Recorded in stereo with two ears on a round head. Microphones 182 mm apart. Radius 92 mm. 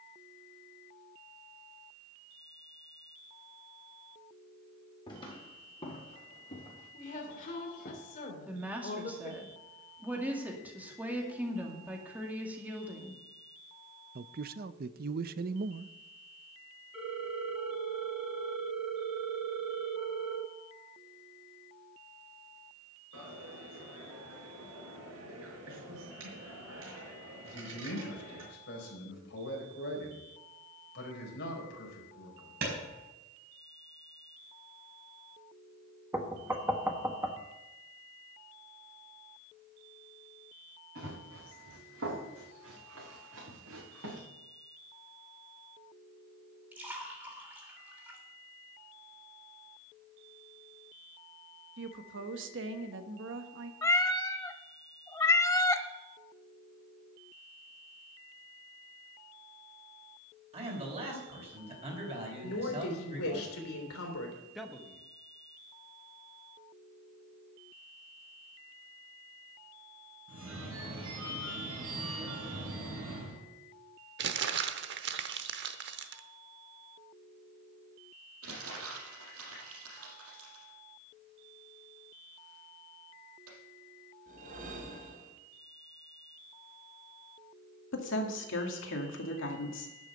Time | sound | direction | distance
5.1 | footsteps | 25° left (ahead or behind) | 5.5 m
6.9 | a woman speaking | 45° left (ahead or behind) | 2.5 m
8.5 | a woman speaking | 10° right (ahead or behind) | 2 m
14.2 | a man speaking | 45° right (ahead or behind) | 0.5 m
16.9 | a ringtone | centre (ahead or behind) | 4 m
23.1 | a dropped coin | 85° right | 5 m
27.5 | a man speaking | 60° left (ahead or behind) | 4 m
32.6 | a clap | 50° right (ahead or behind) | 5 m
36.1 | knocking | 10° right (ahead or behind) | 1.2 m
41.0 | running footsteps | 65° right (ahead or behind) | 6.5 m
46.7 | a splash | 5° right (ahead or behind) | 3.5 m
51.8 | a woman speaking | 65° right (ahead or behind) | 1.2 m
53.8 | a cat meowing | 15° left (ahead or behind) | 0.8 m
60.5 | a man speaking | 30° right (ahead or behind) | 4.5 m
62.4 | a woman speaking | 80° left | 3.5 m
64.5 | a man speaking | centre (ahead or behind) | 1.2 m
70.3 | a phone ringing | 75° right (ahead or behind) | 6 m
74.2 | crumpling | 60° right (ahead or behind) | 0.9 m
78.4 | crumpling | 85° right | 5.5 m
84.3 | a whoosh | 45° right (ahead or behind) | 3 m
87.9 | a woman speaking | 70° left (ahead or behind) | 2.5 m